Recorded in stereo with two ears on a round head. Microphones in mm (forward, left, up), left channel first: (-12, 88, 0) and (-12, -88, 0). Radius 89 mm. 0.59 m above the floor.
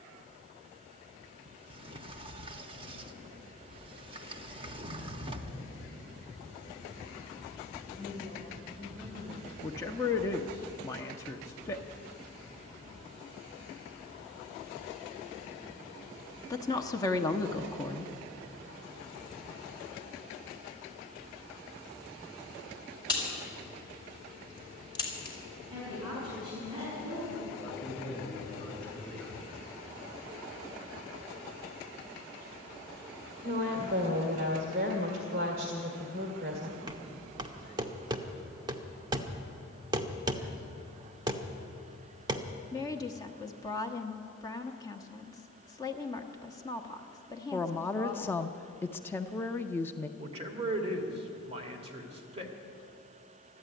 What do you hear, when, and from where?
1.4 s a sliding door: 25° right (ahead or behind), 0.8 m
7.9 s a woman speaking: 25° left (ahead or behind), 7.5 m
9.6 s a man speaking: 15° left (ahead or behind), 0.7 m
16.5 s a woman speaking: 20° left (ahead or behind), 0.8 m
23.1 s a crack: 25° left (ahead or behind), 4 m
25.7 s a woman speaking: 25° right (ahead or behind), 6 m
27.6 s a man speaking: 10° left (ahead or behind), 3 m
33.4 s a woman speaking: 50° right (ahead or behind), 1.8 m
36.9 s knocking: 20° right (ahead or behind), 0.9 m
42.7 s a woman speaking: 20° left (ahead or behind), 1.0 m
47.5 s a woman speaking: 10° left (ahead or behind), 0.5 m
50.2 s a man speaking: 30° right (ahead or behind), 2 m